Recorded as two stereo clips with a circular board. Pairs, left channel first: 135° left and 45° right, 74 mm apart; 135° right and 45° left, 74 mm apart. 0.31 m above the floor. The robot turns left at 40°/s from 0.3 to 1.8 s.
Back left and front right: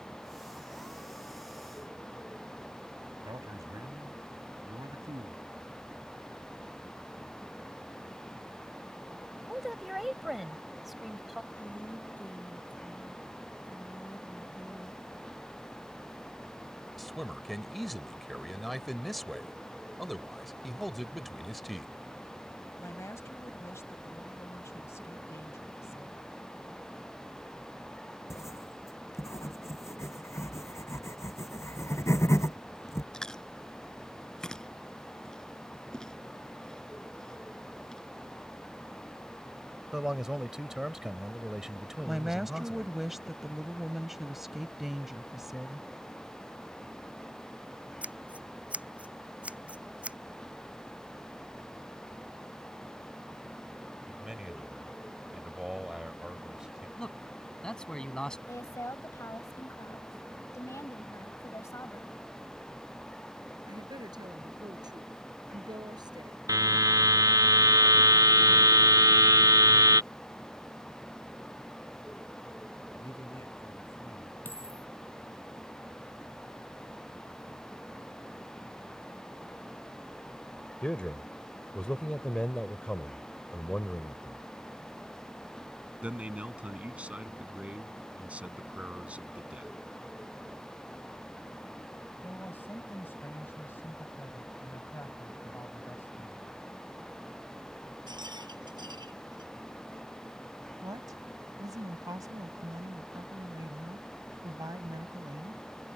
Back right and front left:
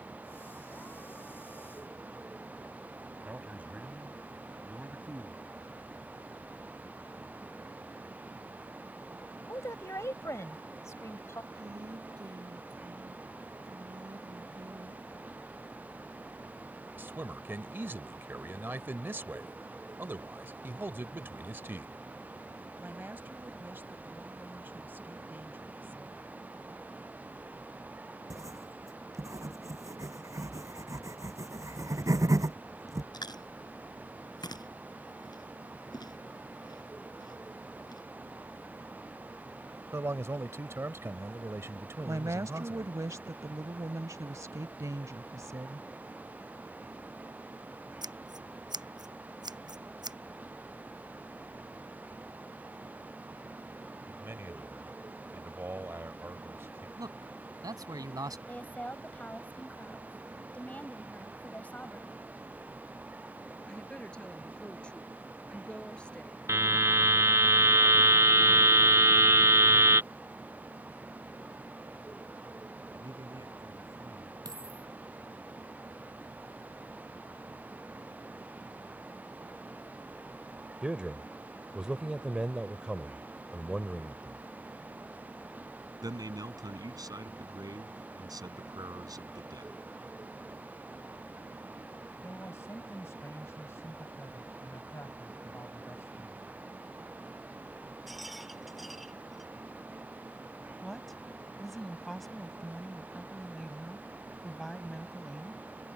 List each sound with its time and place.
3.2 s a man speaking: 20° right
9.5 s a woman speaking: 130° right
11.5 s a woman speaking: 65° left
17.0 s a man speaking: 50° left
22.8 s a woman speaking: 100° left
28.3 s writing: 85° left
33.1 s chewing: 145° right
39.9 s a man speaking: 35° left
42.1 s a woman speaking: 40° left
48.0 s scissors: 30° left
54.0 s a man speaking: 30° left
57.0 s a man speaking: 55° left
58.5 s a woman speaking: 165° left
63.7 s a woman speaking: 60° right
66.5 s a buzzer: 10° right
72.9 s a man speaking: 80° left
74.5 s a dropped coin: 75° left
80.8 s a man speaking: 95° left
86.0 s a man speaking: 25° left
92.2 s a man speaking: 175° right
98.1 s a rattle: 45° right
100.8 s a woman speaking: 50° right